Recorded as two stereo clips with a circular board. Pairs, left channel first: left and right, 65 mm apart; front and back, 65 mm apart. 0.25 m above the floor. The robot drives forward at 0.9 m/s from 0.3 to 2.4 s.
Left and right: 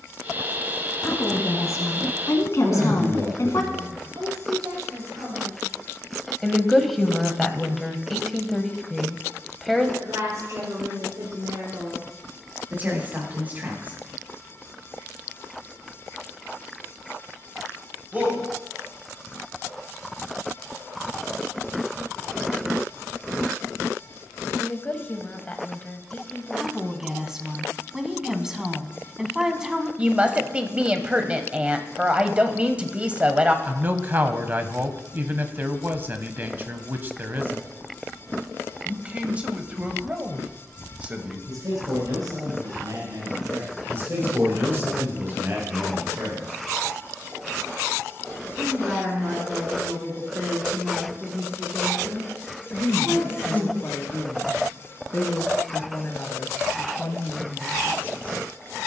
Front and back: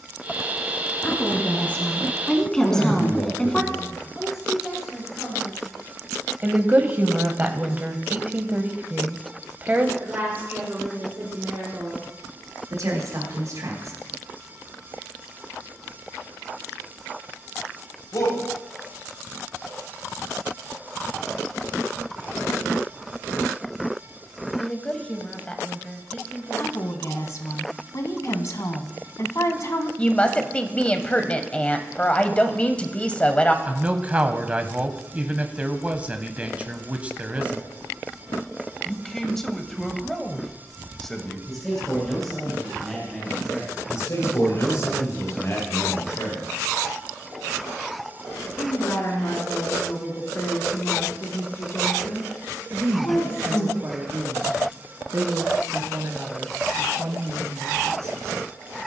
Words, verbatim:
하고 bellasmami ani kem saunde en pak Oxybecken color. In the good humor of that winter, eighteen thirty-three, Paris. The glass schedule is a city miracle. The Terry stopped in his tracks. Whoa. In the good humor of that winter, eighteen thirty-three. Apple bellasmami when he comes home and finds how. You mustn't think me impertinent, Aunt, for I don't mean to be so at all. I'm no coward, I hope, even if there was any danger, which there isn't. You came to it through a grove, said Newton. The stage bore no sign of his madman prayer. The stage bore no sign of his madman prayer. In the latter half of over the prairie tonight with Mister Jason, the quite simple. They looked at one another with one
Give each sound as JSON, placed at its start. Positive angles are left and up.
{"t": 1.0, "sound": "a woman speaking", "azimuth_deg": 50, "distance_m": 3.0}
{"t": 2.6, "sound": "a man speaking", "azimuth_deg": -40, "distance_m": 4.5}
{"t": 4.2, "sound": "a woman speaking", "azimuth_deg": -85, "distance_m": 7.5}
{"t": 6.4, "sound": "a woman speaking", "azimuth_deg": 175, "distance_m": 1.1}
{"t": 10.0, "sound": "a woman speaking", "azimuth_deg": -125, "distance_m": 5.5}
{"t": 12.7, "sound": "a woman speaking", "azimuth_deg": -150, "distance_m": 5.0}
{"t": 18.1, "sound": "a shout", "azimuth_deg": -25, "distance_m": 8.0}
{"t": 24.6, "sound": "a woman speaking", "azimuth_deg": 60, "distance_m": 1.5}
{"t": 26.6, "sound": "a woman speaking", "azimuth_deg": -10, "distance_m": 1.6}
{"t": 30.0, "sound": "a woman speaking", "azimuth_deg": -45, "distance_m": 1.1}
{"t": 33.6, "sound": "a man speaking", "azimuth_deg": -125, "distance_m": 1.2}
{"t": 38.9, "sound": "a man speaking", "azimuth_deg": -75, "distance_m": 1.3}
{"t": 41.5, "sound": "a man speaking", "azimuth_deg": -85, "distance_m": 7.0}
{"t": 43.9, "sound": "a man speaking", "azimuth_deg": -35, "distance_m": 6.0}
{"t": 48.6, "sound": "a woman speaking", "azimuth_deg": -20, "distance_m": 3.5}
{"t": 52.7, "sound": "a woman speaking", "azimuth_deg": 145, "distance_m": 3.0}